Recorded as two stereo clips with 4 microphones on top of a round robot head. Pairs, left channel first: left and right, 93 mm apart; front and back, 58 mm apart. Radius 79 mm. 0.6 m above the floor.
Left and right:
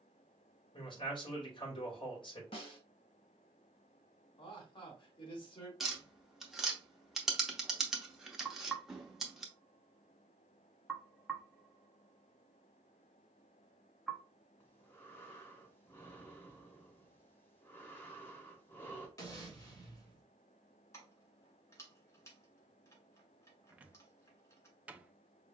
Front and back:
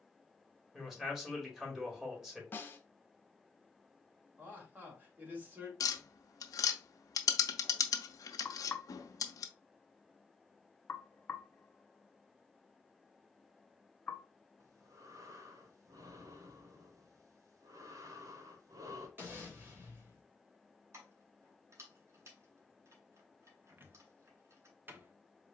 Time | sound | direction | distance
0.7 | a man speaking | 100° left | 2.5 m
2.5 | a snare drum | 55° left | 1.2 m
4.4 | a man speaking | 120° left | 2 m
5.8 | tapping | 5° right | 0.7 m
8.4 | knocking | straight ahead | 0.9 m
14.6 | breathing | 160° left | 0.9 m
19.2 | an explosion | 135° left | 2.5 m
20.9 | keys jangling | 145° left | 2 m
23.7 | a cupboard door | 155° right | 0.7 m